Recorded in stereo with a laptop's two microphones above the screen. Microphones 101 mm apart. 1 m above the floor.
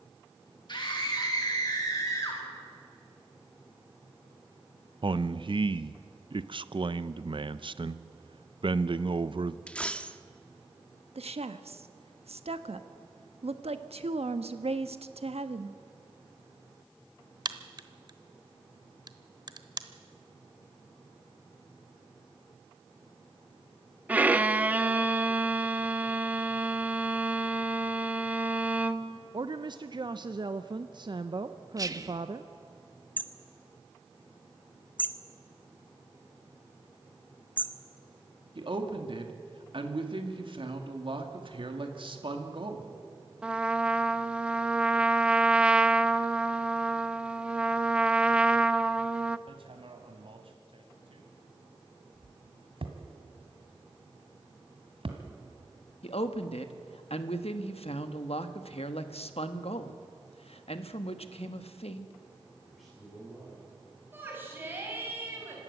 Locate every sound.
0.7 s a scream: 50° left (ahead or behind), 1.2 m; by 2.4 s 35° left (ahead or behind), 2 m
5.0 s a man speaking: 55° right (ahead or behind), 0.6 m
9.7 s a dropped coin: 10° left (ahead or behind), 0.8 m
11.2 s a woman speaking: 85° right, 1.1 m
17.4 s a crack: 45° right (ahead or behind), 0.9 m
24.1 s a violin: 15° right (ahead or behind), 0.6 m
29.3 s a woman speaking: 45° right (ahead or behind), 0.6 m
31.8 s whispering: 35° right (ahead or behind), 1.4 m
33.2 s hammering: 20° left (ahead or behind), 0.6 m
38.5 s a woman speaking: 55° right (ahead or behind), 2 m
43.4 s a trumpet: 10° right (ahead or behind), 0.6 m
49.5 s hammering: 65° right (ahead or behind), 2.0 m
56.0 s a woman speaking: 80° left, 1.2 m
62.6 s a man speaking: centre (ahead or behind), 8 m
64.1 s a shout: 20° right (ahead or behind), 5 m